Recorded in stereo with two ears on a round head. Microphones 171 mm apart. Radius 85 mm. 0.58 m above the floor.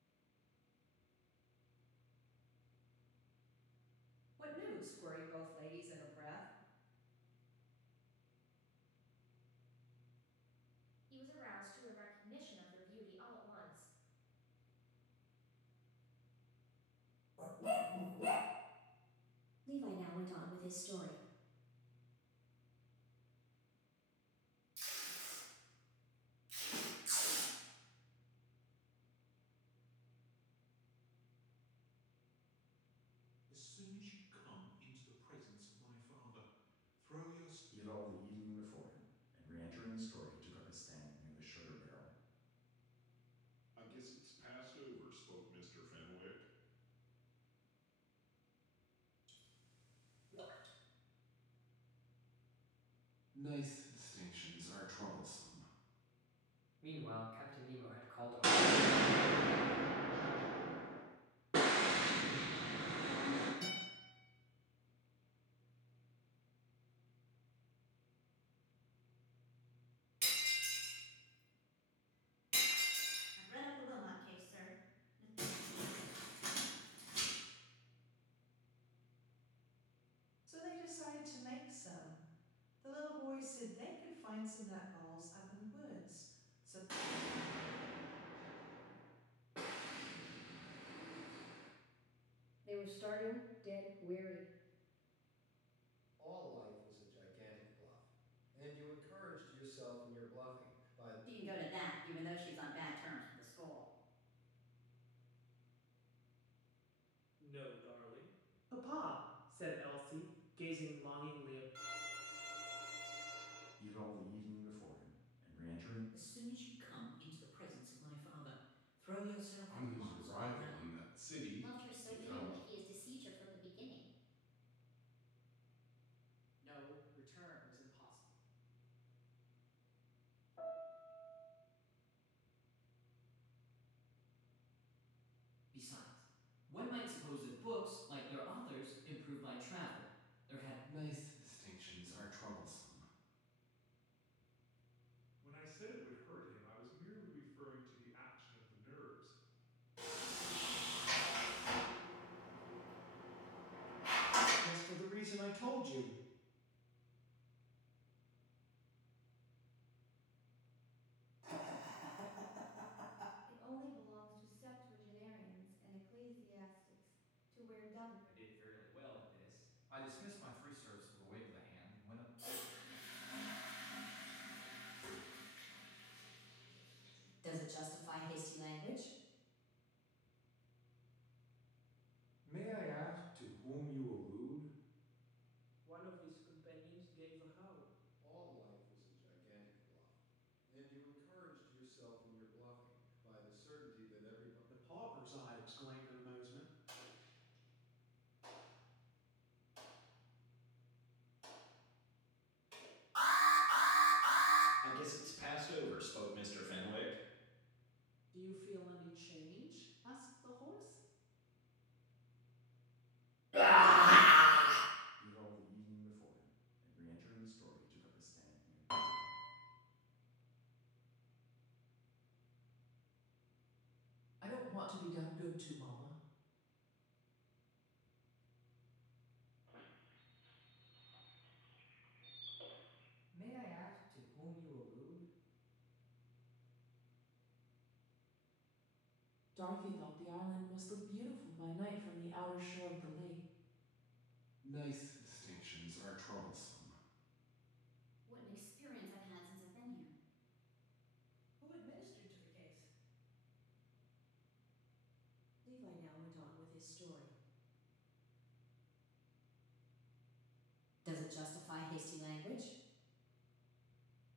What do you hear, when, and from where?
4.4 s a woman speaking: 50° right (ahead or behind), 0.9 m
11.1 s a woman speaking: 45° right (ahead or behind), 1.6 m
17.4 s a dog barking: 30° left (ahead or behind), 0.6 m
19.7 s a woman speaking: 5° left (ahead or behind), 1.0 m
24.8 s tape being pulled: 35° right (ahead or behind), 0.6 m
26.7 s a snare drum: 20° left (ahead or behind), 1.0 m
33.5 s a man speaking: 30° left (ahead or behind), 1.6 m
37.7 s a man speaking: 10° right (ahead or behind), 1.7 m
43.8 s a man speaking: 40° right (ahead or behind), 0.7 m
49.3 s a pop: 30° right (ahead or behind), 1.0 m
53.3 s a man speaking: 25° right (ahead or behind), 0.8 m
56.8 s a man speaking: 5° right (ahead or behind), 1.2 m
58.4 s an explosion: 70° right (ahead or behind), 0.6 m
63.6 s a guitar: 20° right (ahead or behind), 1.2 m
70.2 s breaking glass: 30° right (ahead or behind), 1.4 m
73.4 s a woman speaking: 40° right (ahead or behind), 1.4 m
75.4 s crumpling: 30° right (ahead or behind), 1.0 m
80.5 s a woman speaking: 5° right (ahead or behind), 1.3 m
86.9 s an explosion: 5° right (ahead or behind), 0.8 m
92.7 s a woman speaking: 10° right (ahead or behind), 0.6 m
96.2 s a man speaking: 25° right (ahead or behind), 1.4 m
101.3 s a woman speaking: 10° right (ahead or behind), 0.6 m
107.4 s a woman speaking: 30° left (ahead or behind), 1.1 m
108.7 s a woman speaking: 20° right (ahead or behind), 0.6 m
111.8 s a violin: 75° right (ahead or behind), 1.1 m
113.8 s a man speaking: 25° left (ahead or behind), 1.0 m
116.1 s a man speaking: 25° left (ahead or behind), 1.3 m
119.7 s a man speaking: 20° right (ahead or behind), 1.5 m
121.6 s a woman speaking: 25° left (ahead or behind), 0.6 m
126.6 s a man speaking: 25° left (ahead or behind), 0.6 m
130.6 s a piano: 20° left (ahead or behind), 0.8 m
135.7 s a man speaking: 25° right (ahead or behind), 1.7 m
140.8 s a man speaking: 10° right (ahead or behind), 1.7 m
145.4 s a man speaking: 20° left (ahead or behind), 1.0 m
150.0 s a sliding door: 5° left (ahead or behind), 1.2 m
154.6 s a man speaking: 15° left (ahead or behind), 0.6 m
161.4 s laughter: 30° right (ahead or behind), 0.7 m
163.5 s a woman speaking: 35° left (ahead or behind), 1.4 m
168.2 s a man speaking: 35° left (ahead or behind), 0.8 m
169.9 s a man speaking: 50° right (ahead or behind), 1.5 m
172.4 s a toilet flushing: 10° left (ahead or behind), 0.6 m
177.4 s a woman speaking: 25° left (ahead or behind), 1.1 m
182.4 s a man speaking: 25° left (ahead or behind), 0.6 m
185.8 s a woman speaking: 10° right (ahead or behind), 0.7 m
188.2 s a man speaking: 30° left (ahead or behind), 1.5 m
194.7 s a man speaking: 15° right (ahead or behind), 0.9 m
196.9 s an explosion: 30° right (ahead or behind), 1.6 m
203.2 s an alarm: 20° right (ahead or behind), 1.1 m
204.8 s a man speaking: 40° right (ahead or behind), 1.0 m
208.3 s a woman speaking: 20° right (ahead or behind), 0.6 m
213.5 s a scream: 35° right (ahead or behind), 1.3 m
215.2 s a man speaking: 20° left (ahead or behind), 1.0 m
218.9 s a piano: 10° left (ahead or behind), 0.5 m
224.4 s a woman speaking: 25° left (ahead or behind), 0.9 m
229.7 s a squeak: 85° right, 0.8 m
233.3 s a man speaking: 25° right (ahead or behind), 1.8 m
239.6 s a woman speaking: 35° left (ahead or behind), 1.3 m
244.6 s a man speaking: 20° left (ahead or behind), 1.1 m
248.3 s a woman speaking: 45° right (ahead or behind), 0.9 m
251.6 s a woman speaking: 30° right (ahead or behind), 1.4 m
255.6 s a woman speaking: 20° right (ahead or behind), 1.3 m
261.1 s a woman speaking: 20° right (ahead or behind), 0.6 m